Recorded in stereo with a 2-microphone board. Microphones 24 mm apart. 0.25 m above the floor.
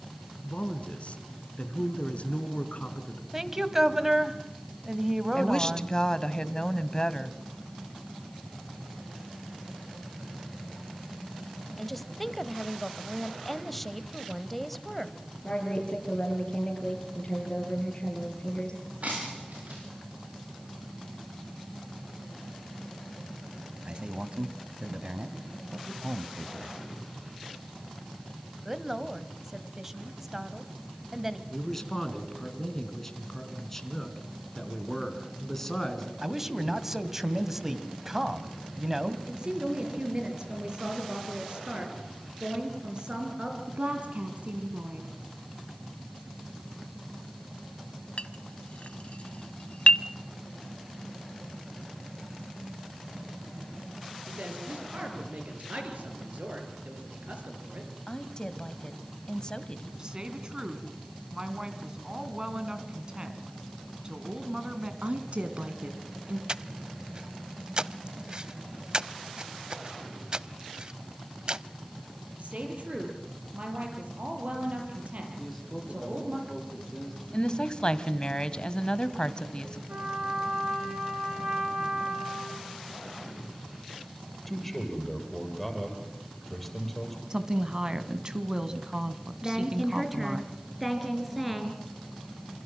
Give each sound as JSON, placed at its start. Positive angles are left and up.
{"t": 0.4, "sound": "a woman speaking", "side_deg": 55, "distance_m": 3.0}
{"t": 3.3, "sound": "a woman speaking", "side_deg": -15, "distance_m": 1.4}
{"t": 5.4, "sound": "a woman speaking", "side_deg": 30, "distance_m": 1.2}
{"t": 11.8, "sound": "a woman speaking", "side_deg": 5, "distance_m": 1.1}
{"t": 15.4, "sound": "a woman speaking", "side_deg": 35, "distance_m": 6.0}
{"t": 19.0, "sound": "breaking glass", "side_deg": -75, "distance_m": 9.0}
{"t": 23.9, "sound": "a man speaking", "side_deg": -40, "distance_m": 1.4}
{"t": 28.6, "sound": "a woman speaking", "side_deg": -15, "distance_m": 1.2}
{"t": 31.5, "sound": "a man speaking", "side_deg": 10, "distance_m": 3.0}
{"t": 36.2, "sound": "a man speaking", "side_deg": -15, "distance_m": 1.8}
{"t": 39.3, "sound": "a woman speaking", "side_deg": -35, "distance_m": 5.5}
{"t": 43.7, "sound": "a woman speaking", "side_deg": -60, "distance_m": 2.5}
{"t": 48.2, "sound": "a clink", "side_deg": 55, "distance_m": 0.8}
{"t": 54.3, "sound": "a man speaking", "side_deg": -70, "distance_m": 6.0}
{"t": 58.1, "sound": "a woman speaking", "side_deg": 30, "distance_m": 1.7}
{"t": 60.0, "sound": "a woman speaking", "side_deg": -35, "distance_m": 3.0}
{"t": 65.0, "sound": "a woman speaking", "side_deg": -55, "distance_m": 2.5}
{"t": 66.5, "sound": "breathing", "side_deg": -35, "distance_m": 0.6}
{"t": 72.4, "sound": "a woman speaking", "side_deg": -55, "distance_m": 6.5}
{"t": 75.4, "sound": "a man speaking", "side_deg": 0, "distance_m": 7.5}
{"t": 77.3, "sound": "a woman speaking", "side_deg": 40, "distance_m": 1.4}
{"t": 79.9, "sound": "a trumpet", "side_deg": -65, "distance_m": 8.0}
{"t": 84.5, "sound": "a man speaking", "side_deg": 10, "distance_m": 7.5}
{"t": 87.3, "sound": "a woman speaking", "side_deg": -30, "distance_m": 1.6}
{"t": 89.4, "sound": "a woman speaking", "side_deg": -10, "distance_m": 4.0}